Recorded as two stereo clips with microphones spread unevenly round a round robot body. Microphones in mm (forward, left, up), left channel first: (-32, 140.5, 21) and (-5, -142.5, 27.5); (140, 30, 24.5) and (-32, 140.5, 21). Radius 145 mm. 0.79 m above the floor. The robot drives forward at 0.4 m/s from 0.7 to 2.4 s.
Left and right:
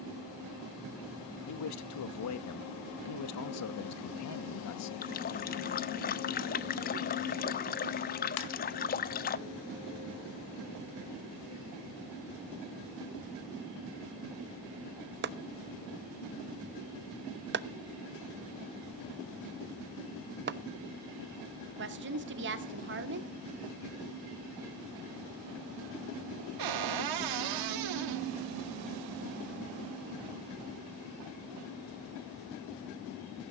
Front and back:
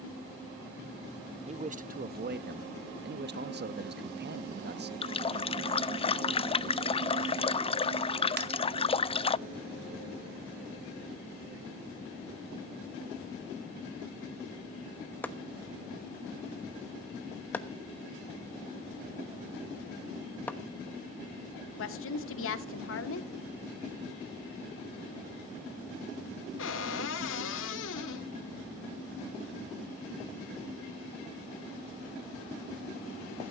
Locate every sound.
1.5 s a man speaking: 90° left, 0.9 m; by 4.9 s 115° left, 1.0 m
5.0 s a running tap: 35° left, 0.5 m
8.4 s a ringtone: 110° left, 2 m
15.2 s chopping: 110° right, 1.0 m
21.8 s a woman speaking: 35° right, 2 m
26.6 s a cupboard door: 75° right, 1.6 m